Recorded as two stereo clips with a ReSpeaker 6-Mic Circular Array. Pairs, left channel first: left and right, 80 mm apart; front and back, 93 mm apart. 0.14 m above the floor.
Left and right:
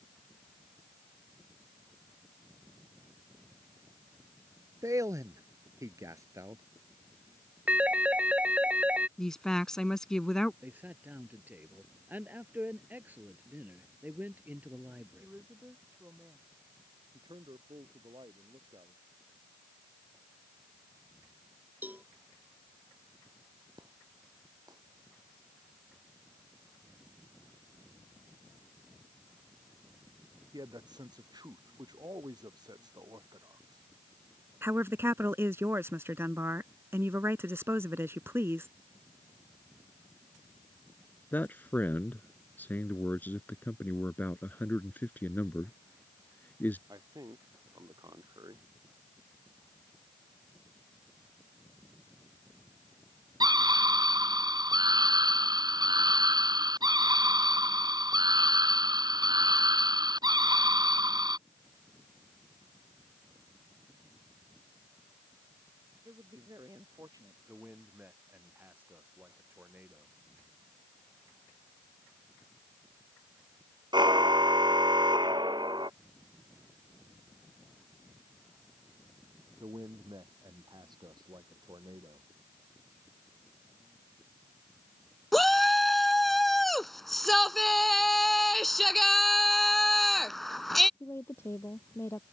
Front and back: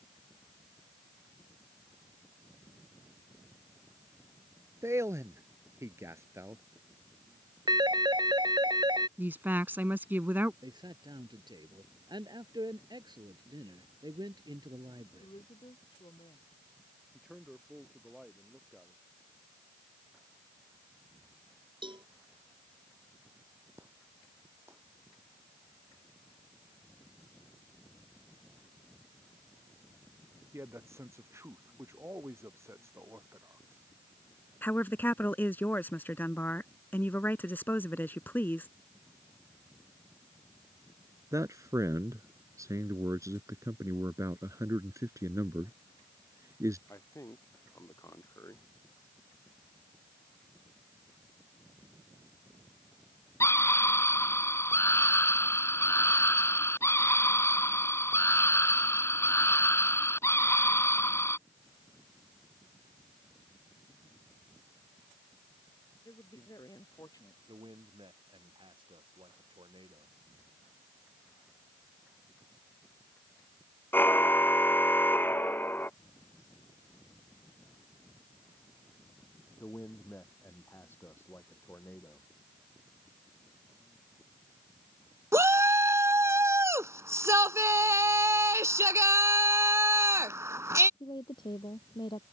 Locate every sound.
4.8 s a man speaking: 130° right
7.7 s a phone ringing: 160° right
9.2 s a woman speaking: 160° left
10.6 s a man speaking: 155° right
15.2 s a woman speaking: 30° right
17.1 s a man speaking: 95° right
21.8 s a cowbell: 155° right
23.8 s an explosion: 120° right
30.5 s a man speaking: 120° right
34.6 s a woman speaking: 55° right
41.3 s a man speaking: 145° left
46.9 s a man speaking: 55° right
53.4 s a scream: 60° right
66.0 s a man speaking: 45° right
67.5 s a man speaking: 155° right
73.9 s a car horn: 70° right
79.6 s a man speaking: 65° right
85.3 s a shout: 175° left
91.0 s a woman speaking: 30° left